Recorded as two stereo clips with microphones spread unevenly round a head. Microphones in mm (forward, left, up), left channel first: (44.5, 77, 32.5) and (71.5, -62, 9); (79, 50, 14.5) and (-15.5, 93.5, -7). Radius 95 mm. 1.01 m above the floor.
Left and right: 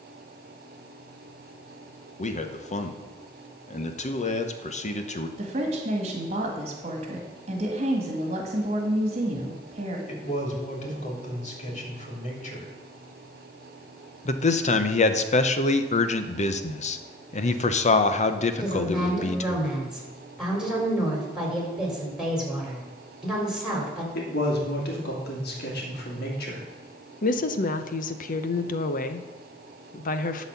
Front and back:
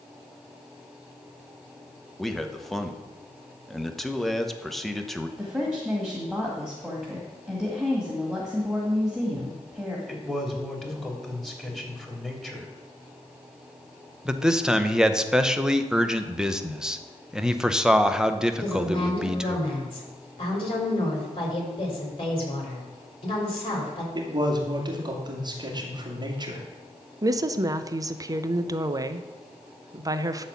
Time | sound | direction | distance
2.2 | a man speaking | 75° left | 1.0 m
5.4 | a woman speaking | 120° right | 1.8 m
10.1 | a man speaking | 65° left | 3 m
14.2 | a man speaking | 90° left | 0.7 m
18.6 | a woman speaking | 10° left | 4.5 m
24.1 | a man speaking | 115° left | 2.5 m
27.2 | a woman speaking | 125° left | 0.6 m